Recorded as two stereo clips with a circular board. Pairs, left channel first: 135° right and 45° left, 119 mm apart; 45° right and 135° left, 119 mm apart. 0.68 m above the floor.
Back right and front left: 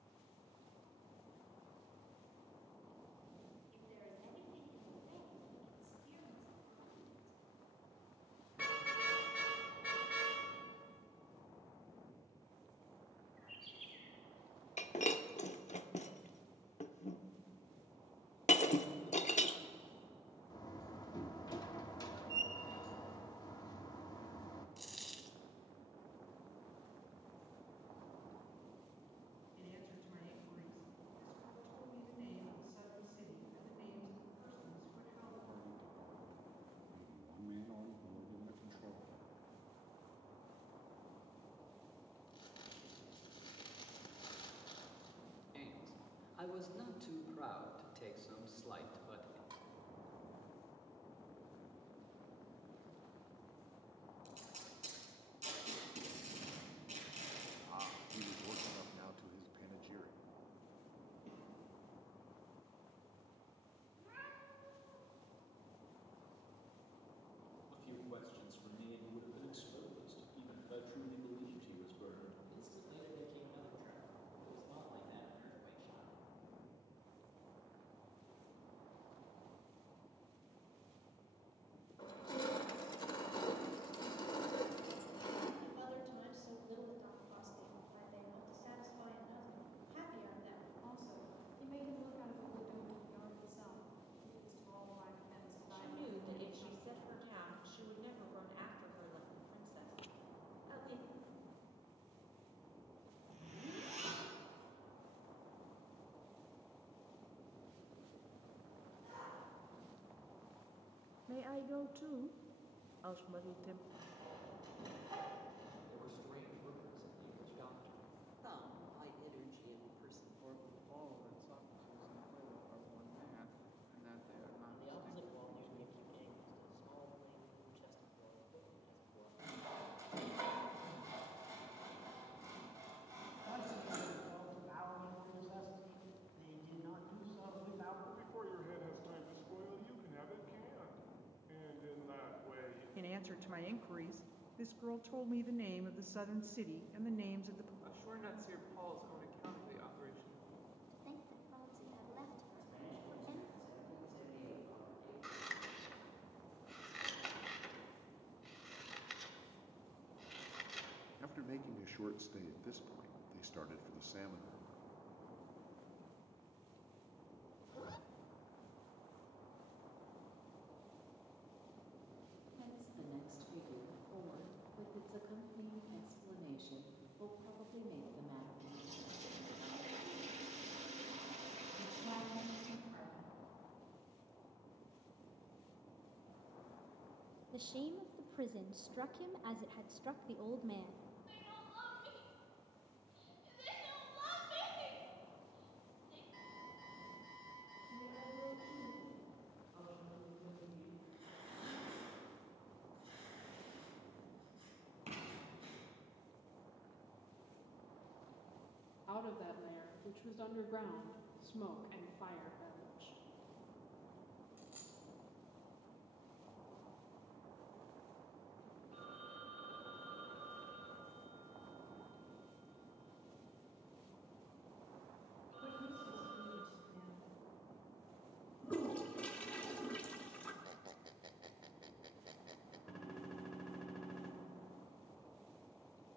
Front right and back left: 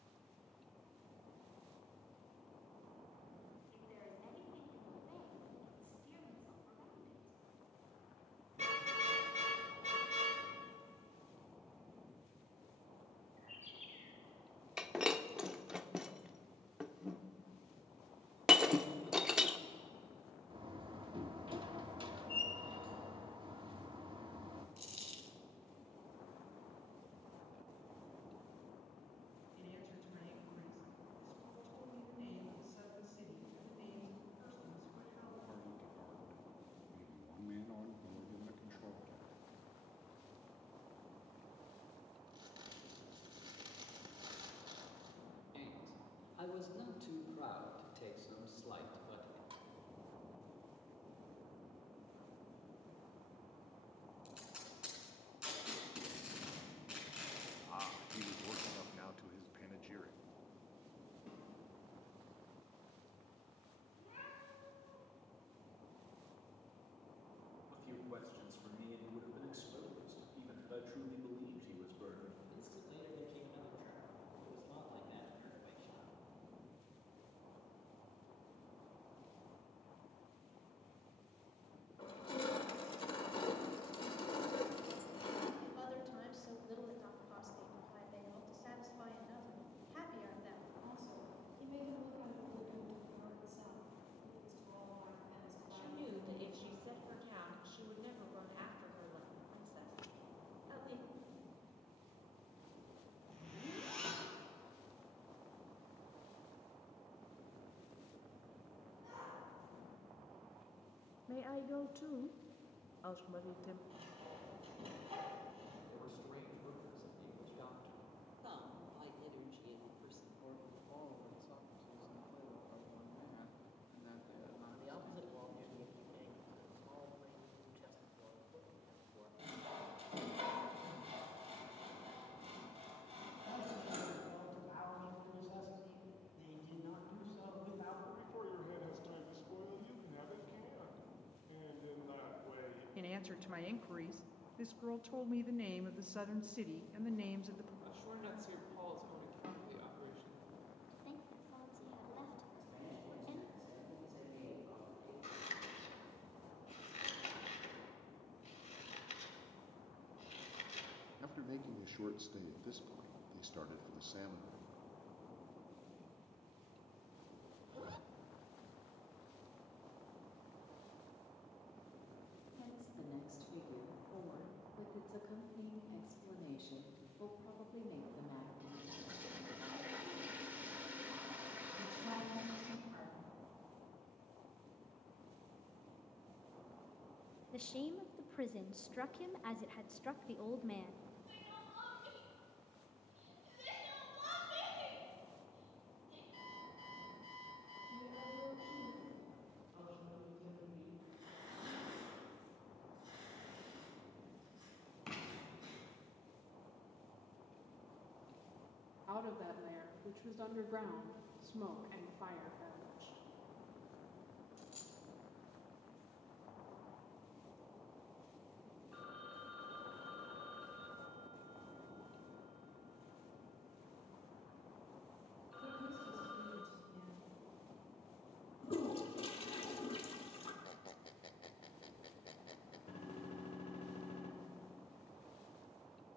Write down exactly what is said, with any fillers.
I was not too proud to take some slight but Ah, he was working up now to his panegyric. A few questions for me and he would have been exposed. Even if I truly believed he was burned. An instant later there came another turn. It was not like that of an earthquake shock. Other times so little is not possible had they not to satisfy another. Happy are them. Also, he made them look out of the window into the garden itself. Its tall black fence. She knew that if she set her down, she would never run after her like a princess. At least May I go too? Alsjeblieft, Tim. There were strange rumors of the English doctor. Some, by energy and person. Or all of it sucked on the toilet or one man, and that they are not. The opposite of all visual contained a small place in the chest of They did not do so without. Before your head has time to spoil, you can have it canned. And in that way. In answer to my inquiries, this girl told me the name of the southern city and the names of the. A sure nuts here Paul's own account of the operation. To think that Fonzie had left her for anything. After making a short stay at this point, they started for the salmon room. Hence, the next figure, four, with its accompanying explanation, will probably make the matter easier. The trial department. The shame of the prison struck him as it had struck the old man. They don't love me! They don't love me! May I go too? Out of that lair, which was underground, smoke and fire belched.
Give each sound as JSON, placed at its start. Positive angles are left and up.
{"t": 3.7, "sound": "a woman speaking", "azimuth_deg": 35, "distance_m": 5.0}
{"t": 8.5, "sound": "a car horn", "azimuth_deg": 120, "distance_m": 5.0}
{"t": 13.4, "sound": "a bird", "azimuth_deg": 135, "distance_m": 4.0}
{"t": 14.8, "sound": "breaking glass", "azimuth_deg": -140, "distance_m": 0.6}
{"t": 20.5, "sound": "a door slam", "azimuth_deg": 175, "distance_m": 0.9}
{"t": 24.8, "sound": "a dropped coin", "azimuth_deg": 135, "distance_m": 1.0}
{"t": 29.6, "sound": "a woman speaking", "azimuth_deg": -30, "distance_m": 5.0}
{"t": 35.4, "sound": "a man speaking", "azimuth_deg": 30, "distance_m": 1.3}
{"t": 42.3, "sound": "a crack", "azimuth_deg": 180, "distance_m": 1.7}
{"t": 45.5, "sound": "a man speaking", "azimuth_deg": -50, "distance_m": 2.5}
{"t": 49.5, "sound": "dishes clattering", "azimuth_deg": 95, "distance_m": 1.2}
{"t": 54.2, "sound": "tape being pulled", "azimuth_deg": 55, "distance_m": 4.0}
{"t": 57.7, "sound": "a man speaking", "azimuth_deg": 35, "distance_m": 0.7}
{"t": 61.3, "sound": "a snare drum", "azimuth_deg": 55, "distance_m": 5.5}
{"t": 64.0, "sound": "a cat meowing", "azimuth_deg": -30, "distance_m": 3.0}
{"t": 67.7, "sound": "a man speaking", "azimuth_deg": -155, "distance_m": 2.0}
{"t": 72.4, "sound": "a man speaking", "azimuth_deg": -10, "distance_m": 4.5}
{"t": 82.0, "sound": "crushing", "azimuth_deg": -85, "distance_m": 1.4}
{"t": 85.6, "sound": "a woman speaking", "azimuth_deg": 45, "distance_m": 3.0}
{"t": 90.8, "sound": "a woman speaking", "azimuth_deg": 130, "distance_m": 3.5}
{"t": 95.7, "sound": "a woman speaking", "azimuth_deg": 90, "distance_m": 3.0}
{"t": 100.0, "sound": "writing", "azimuth_deg": -105, "distance_m": 0.5}
{"t": 103.3, "sound": "a zipper", "azimuth_deg": 40, "distance_m": 3.0}
{"t": 109.0, "sound": "a shout", "azimuth_deg": 80, "distance_m": 5.0}
{"t": 111.3, "sound": "a woman speaking", "azimuth_deg": -5, "distance_m": 0.6}
{"t": 113.9, "sound": "sawing", "azimuth_deg": 95, "distance_m": 4.0}
{"t": 115.9, "sound": "a man speaking", "azimuth_deg": 0, "distance_m": 3.5}
{"t": 118.4, "sound": "a woman speaking", "azimuth_deg": 105, "distance_m": 1.7}
{"t": 120.4, "sound": "a man speaking", "azimuth_deg": -30, "distance_m": 1.4}
{"t": 124.7, "sound": "a man speaking", "azimuth_deg": -150, "distance_m": 1.8}
{"t": 129.4, "sound": "sawing", "azimuth_deg": 105, "distance_m": 4.5}
{"t": 133.4, "sound": "a man speaking", "azimuth_deg": -35, "distance_m": 4.0}
{"t": 138.1, "sound": "a man speaking", "azimuth_deg": -25, "distance_m": 2.5}
{"t": 142.9, "sound": "a woman speaking", "azimuth_deg": 80, "distance_m": 0.6}
{"t": 147.8, "sound": "a woman speaking", "azimuth_deg": 115, "distance_m": 1.7}
{"t": 149.4, "sound": "a snare drum", "azimuth_deg": 60, "distance_m": 1.4}
{"t": 150.9, "sound": "a woman speaking", "azimuth_deg": -15, "distance_m": 1.5}
{"t": 152.6, "sound": "a man speaking", "azimuth_deg": 75, "distance_m": 4.5}
{"t": 155.2, "sound": "scissors", "azimuth_deg": -45, "distance_m": 1.8}
{"t": 161.2, "sound": "a man speaking", "azimuth_deg": 105, "distance_m": 0.7}
{"t": 167.7, "sound": "a zipper", "azimuth_deg": 175, "distance_m": 0.5}
{"t": 172.6, "sound": "a woman speaking", "azimuth_deg": 0, "distance_m": 1.5}
{"t": 178.6, "sound": "a toilet flushing", "azimuth_deg": 60, "distance_m": 1.2}
{"t": 181.8, "sound": "a woman speaking", "azimuth_deg": 75, "distance_m": 7.5}
{"t": 187.5, "sound": "a woman speaking", "azimuth_deg": 35, "distance_m": 0.6}
{"t": 191.3, "sound": "crying", "azimuth_deg": 125, "distance_m": 3.5}
{"t": 196.3, "sound": "an alarm clock", "azimuth_deg": 100, "distance_m": 5.5}
{"t": 197.9, "sound": "a woman speaking", "azimuth_deg": 100, "distance_m": 7.0}
{"t": 201.0, "sound": "tearing paper", "azimuth_deg": 85, "distance_m": 6.5}
{"t": 205.1, "sound": "writing", "azimuth_deg": 45, "distance_m": 4.0}
{"t": 209.1, "sound": "a woman speaking", "azimuth_deg": -170, "distance_m": 0.9}
{"t": 214.6, "sound": "a dropped coin", "azimuth_deg": -30, "distance_m": 1.7}
{"t": 218.9, "sound": "a phone ringing", "azimuth_deg": 50, "distance_m": 3.5}
{"t": 225.6, "sound": "a woman speaking", "azimuth_deg": 125, "distance_m": 4.0}
{"t": 228.6, "sound": "a toilet flushing", "azimuth_deg": -60, "distance_m": 1.4}
{"t": 230.6, "sound": "a squeak", "azimuth_deg": -5, "distance_m": 0.6}
{"t": 232.9, "sound": "a gunshot", "azimuth_deg": -45, "distance_m": 2.5}